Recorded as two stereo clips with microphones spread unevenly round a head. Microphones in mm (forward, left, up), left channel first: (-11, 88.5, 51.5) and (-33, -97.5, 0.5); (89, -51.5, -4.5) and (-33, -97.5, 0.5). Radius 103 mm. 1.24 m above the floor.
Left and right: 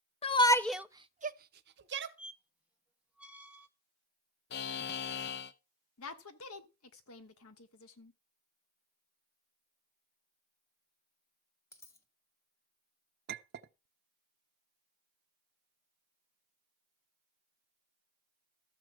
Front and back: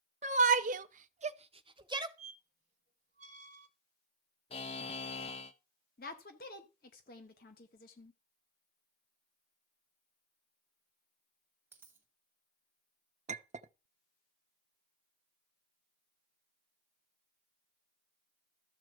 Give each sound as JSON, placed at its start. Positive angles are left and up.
{"t": 0.2, "sound": "a shout", "azimuth_deg": 150, "distance_m": 0.9}
{"t": 2.2, "sound": "a squeak", "azimuth_deg": 170, "distance_m": 0.8}
{"t": 4.5, "sound": "a buzzer", "azimuth_deg": 75, "distance_m": 0.5}
{"t": 6.0, "sound": "a woman speaking", "azimuth_deg": 60, "distance_m": 1.3}
{"t": 11.7, "sound": "a dropped coin", "azimuth_deg": 135, "distance_m": 1.3}
{"t": 13.3, "sound": "a clink", "azimuth_deg": -135, "distance_m": 0.8}